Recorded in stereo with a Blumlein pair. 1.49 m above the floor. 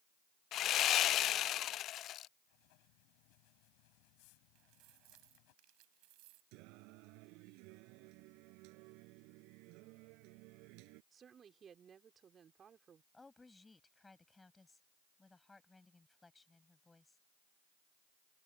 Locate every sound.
0.5 s sawing: 30° left
2.5 s writing: 45° left
4.5 s keys jangling: 40° right
6.5 s singing: 40° right
11.1 s a woman speaking: 20° right
13.1 s a woman speaking: 10° left